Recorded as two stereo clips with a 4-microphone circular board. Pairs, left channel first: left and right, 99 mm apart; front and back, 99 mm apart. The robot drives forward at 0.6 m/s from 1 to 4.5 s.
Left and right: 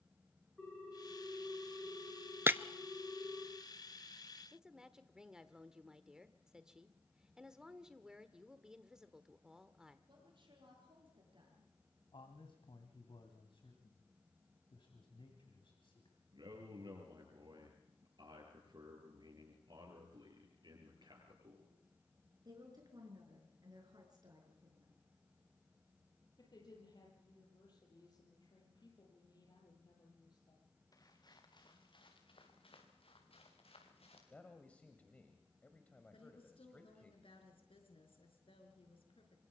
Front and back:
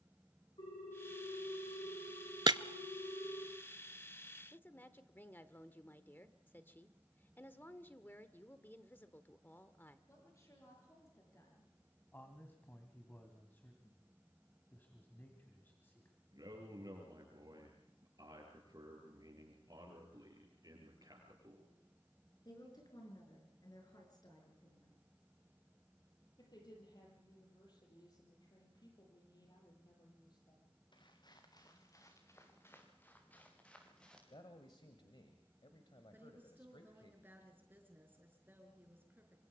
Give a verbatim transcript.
It's a magic ring I've loaned you, my dear, said she. And as long as you wear it, you will be invisible to all eyes. What would Sherlock Holmes have done? On this point, he was uncertain. This was nature's secret. No, no, my boy. I prefer remaining honorably in the capital. They looked at one another, and their hearts died within them. If they didn't have the universities and the trained people we need, I would never use that. That always seemed to me. Every time I but heard of it, a straight case. But he was still going about his business as though he was perfect.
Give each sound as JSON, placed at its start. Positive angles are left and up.
{"t": 0.6, "sound": "a ringtone", "azimuth_deg": 5, "distance_m": 7.5}
{"t": 2.5, "sound": "breaking glass", "azimuth_deg": -150, "distance_m": 0.6}
{"t": 4.5, "sound": "a woman speaking", "azimuth_deg": -20, "distance_m": 1.1}
{"t": 10.1, "sound": "a woman speaking", "azimuth_deg": -55, "distance_m": 9.0}
{"t": 12.1, "sound": "a man speaking", "azimuth_deg": 70, "distance_m": 2.0}
{"t": 16.3, "sound": "a man speaking", "azimuth_deg": -130, "distance_m": 7.5}
{"t": 22.4, "sound": "a woman speaking", "azimuth_deg": -45, "distance_m": 6.5}
{"t": 26.4, "sound": "a woman speaking", "azimuth_deg": 45, "distance_m": 9.0}
{"t": 30.9, "sound": "footsteps", "azimuth_deg": 40, "distance_m": 4.0}
{"t": 34.3, "sound": "a man speaking", "azimuth_deg": 15, "distance_m": 1.6}
{"t": 36.1, "sound": "a woman speaking", "azimuth_deg": 110, "distance_m": 5.5}